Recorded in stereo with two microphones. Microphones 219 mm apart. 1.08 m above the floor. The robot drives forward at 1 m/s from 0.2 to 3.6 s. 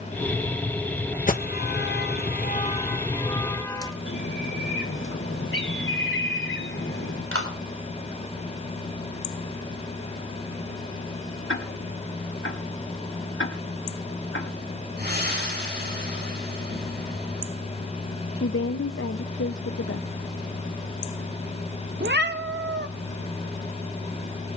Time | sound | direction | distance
1.3 | an alarm | 35° left (ahead or behind) | 1.0 m
4.1 | a bird | 65° left (ahead or behind) | 4.5 m
7.3 | a clap | 90° right | 5.5 m
11.5 | ticking | 70° left (ahead or behind) | 2.5 m
15.0 | breathing | 45° right (ahead or behind) | 8 m
18.4 | a woman speaking | 75° left (ahead or behind) | 0.8 m
22.0 | a cat meowing | 50° right (ahead or behind) | 1.1 m